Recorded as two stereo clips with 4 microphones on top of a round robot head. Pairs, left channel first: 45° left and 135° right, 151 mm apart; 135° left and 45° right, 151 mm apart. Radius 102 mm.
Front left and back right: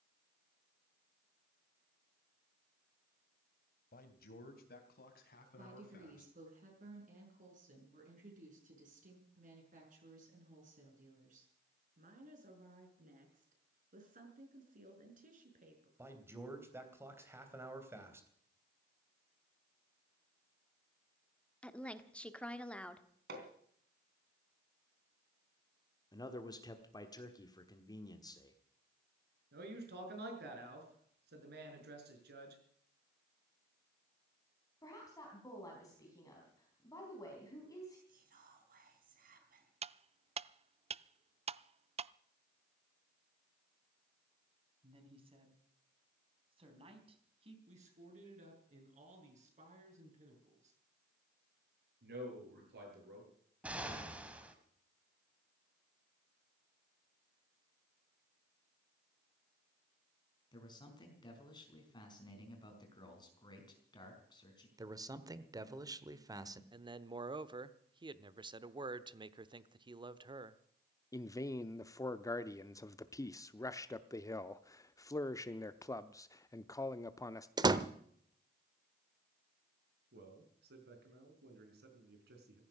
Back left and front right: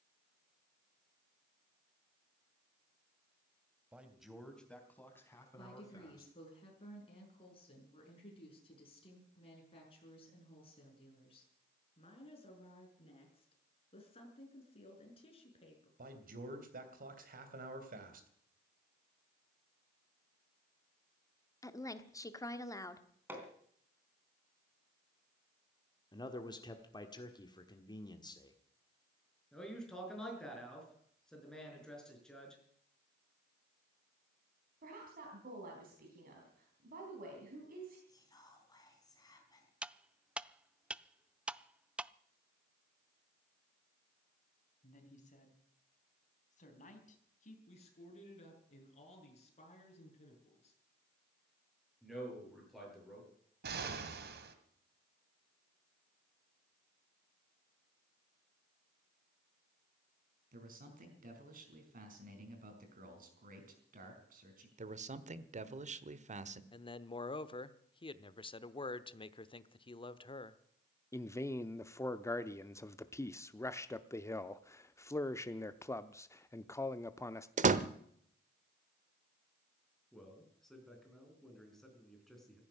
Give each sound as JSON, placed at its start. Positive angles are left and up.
{"t": 3.9, "sound": "a man speaking", "azimuth_deg": 35, "distance_m": 2.5}
{"t": 5.6, "sound": "a woman speaking", "azimuth_deg": -170, "distance_m": 6.0}
{"t": 12.0, "sound": "a woman speaking", "azimuth_deg": -170, "distance_m": 5.5}
{"t": 16.0, "sound": "a man speaking", "azimuth_deg": -60, "distance_m": 3.5}
{"t": 21.6, "sound": "a woman speaking", "azimuth_deg": 115, "distance_m": 1.4}
{"t": 23.3, "sound": "hammering", "azimuth_deg": -125, "distance_m": 3.5}
{"t": 26.1, "sound": "a man speaking", "azimuth_deg": 90, "distance_m": 1.6}
{"t": 29.5, "sound": "a man speaking", "azimuth_deg": -140, "distance_m": 5.5}
{"t": 34.8, "sound": "a woman speaking", "azimuth_deg": -20, "distance_m": 4.0}
{"t": 38.1, "sound": "whispering", "azimuth_deg": -160, "distance_m": 4.5}
{"t": 39.8, "sound": "cutlery clinking", "azimuth_deg": -125, "distance_m": 0.5}
{"t": 44.8, "sound": "a woman speaking", "azimuth_deg": 170, "distance_m": 4.0}
{"t": 47.7, "sound": "a man speaking", "azimuth_deg": 180, "distance_m": 6.5}
{"t": 52.0, "sound": "a man speaking", "azimuth_deg": -135, "distance_m": 9.5}
{"t": 53.6, "sound": "an explosion", "azimuth_deg": -50, "distance_m": 1.8}
{"t": 60.5, "sound": "a man speaking", "azimuth_deg": -15, "distance_m": 5.0}
{"t": 64.8, "sound": "a man speaking", "azimuth_deg": -70, "distance_m": 1.3}
{"t": 66.7, "sound": "a man speaking", "azimuth_deg": 175, "distance_m": 1.0}
{"t": 71.1, "sound": "a man speaking", "azimuth_deg": 85, "distance_m": 0.8}
{"t": 77.6, "sound": "a door slam", "azimuth_deg": -75, "distance_m": 1.0}
{"t": 80.1, "sound": "a man speaking", "azimuth_deg": -140, "distance_m": 4.5}